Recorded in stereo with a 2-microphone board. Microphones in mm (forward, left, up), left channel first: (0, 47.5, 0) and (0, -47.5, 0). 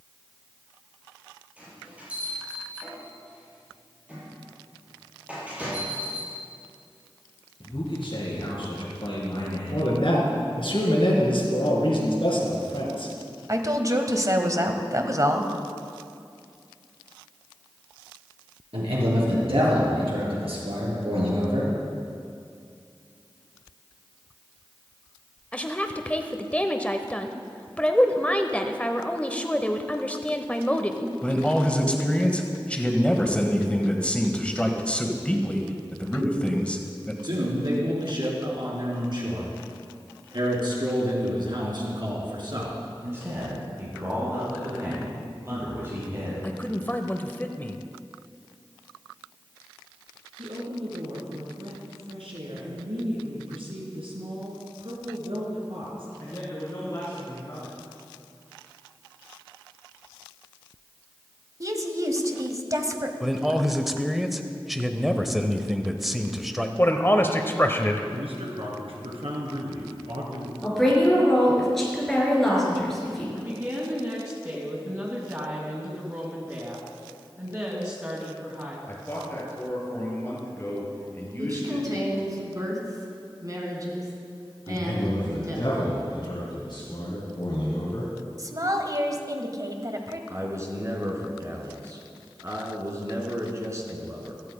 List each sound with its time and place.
1.6 s a bell: 15° right (ahead or behind), 7 m
7.6 s a man speaking: 60° left (ahead or behind), 5 m
9.7 s a man speaking: 65° left (ahead or behind), 3.5 m
13.5 s a woman speaking: 40° right (ahead or behind), 1.4 m
18.7 s a man speaking: 80° right, 6 m
25.5 s a woman speaking: 15° left (ahead or behind), 0.8 m
31.2 s a man speaking: 10° left (ahead or behind), 1.6 m
37.2 s a man speaking: 55° right (ahead or behind), 4 m
43.0 s a man speaking: 25° right (ahead or behind), 6.5 m
46.4 s a man speaking: 20° left (ahead or behind), 0.9 m
50.4 s a woman speaking: 70° right (ahead or behind), 4 m
56.2 s a man speaking: 35° left (ahead or behind), 4 m
61.6 s a woman speaking: 35° right (ahead or behind), 1.4 m
63.2 s a man speaking: 5° right (ahead or behind), 0.9 m
66.8 s a man speaking: 25° left (ahead or behind), 1.0 m
68.1 s a man speaking: 75° right (ahead or behind), 4 m
70.6 s a woman speaking: 5° left (ahead or behind), 5 m
73.3 s a woman speaking: 35° right (ahead or behind), 2.5 m
78.9 s a man speaking: 25° left (ahead or behind), 5 m
81.4 s a woman speaking: 40° right (ahead or behind), 3.5 m
84.7 s a man speaking: 55° left (ahead or behind), 3 m
88.4 s a woman speaking: 40° right (ahead or behind), 1.5 m
90.3 s a man speaking: 30° right (ahead or behind), 3 m